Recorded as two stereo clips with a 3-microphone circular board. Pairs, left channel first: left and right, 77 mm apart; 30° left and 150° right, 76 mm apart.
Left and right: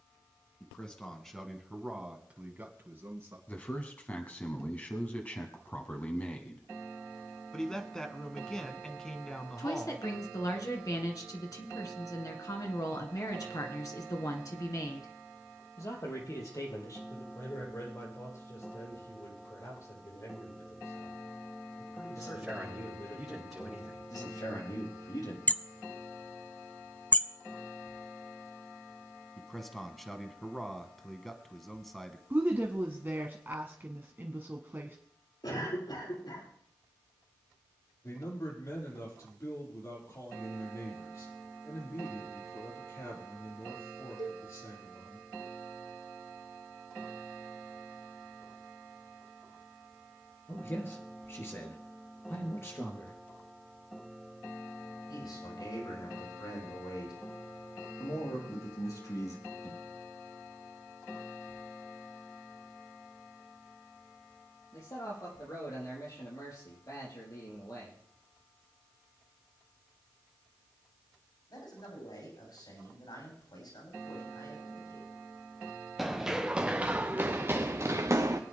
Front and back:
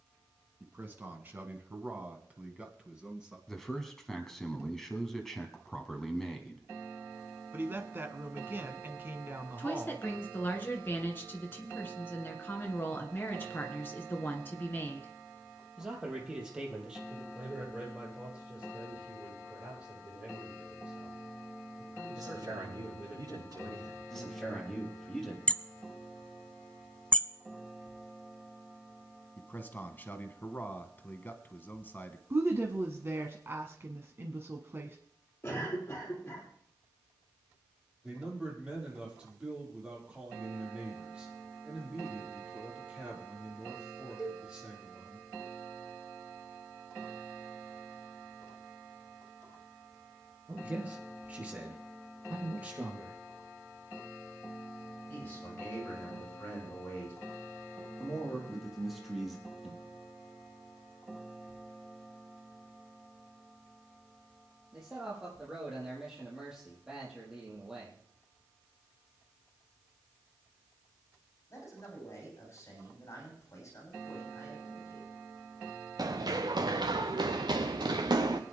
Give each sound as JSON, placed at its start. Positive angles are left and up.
{"t": 0.6, "sound": "a man speaking", "azimuth_deg": 155, "distance_m": 2.5}
{"t": 3.5, "sound": "a man speaking", "azimuth_deg": 105, "distance_m": 1.3}
{"t": 7.5, "sound": "a man speaking", "azimuth_deg": 170, "distance_m": 1.4}
{"t": 9.6, "sound": "a woman speaking", "azimuth_deg": 80, "distance_m": 2.0}
{"t": 15.8, "sound": "a man speaking", "azimuth_deg": 130, "distance_m": 4.5}
{"t": 17.1, "sound": "a man speaking", "azimuth_deg": 135, "distance_m": 9.5}
{"t": 22.1, "sound": "a man speaking", "azimuth_deg": 180, "distance_m": 8.0}
{"t": 24.1, "sound": "a man speaking", "azimuth_deg": 115, "distance_m": 4.5}
{"t": 25.5, "sound": "hammering", "azimuth_deg": 75, "distance_m": 0.6}
{"t": 29.4, "sound": "a man speaking", "azimuth_deg": 5, "distance_m": 1.3}
{"t": 32.3, "sound": "a woman speaking", "azimuth_deg": -130, "distance_m": 1.3}
{"t": 35.4, "sound": "a cough", "azimuth_deg": 85, "distance_m": 6.5}
{"t": 38.0, "sound": "a man speaking", "azimuth_deg": 130, "distance_m": 6.0}
{"t": 44.2, "sound": "a cowbell", "azimuth_deg": -70, "distance_m": 2.0}
{"t": 50.5, "sound": "a man speaking", "azimuth_deg": 140, "distance_m": 3.5}
{"t": 55.1, "sound": "a man speaking", "azimuth_deg": 90, "distance_m": 8.5}
{"t": 58.0, "sound": "a man speaking", "azimuth_deg": 120, "distance_m": 5.0}
{"t": 64.7, "sound": "a man speaking", "azimuth_deg": 125, "distance_m": 5.5}
{"t": 71.5, "sound": "a man speaking", "azimuth_deg": 75, "distance_m": 9.0}
{"t": 76.0, "sound": "running footsteps", "azimuth_deg": 180, "distance_m": 1.4}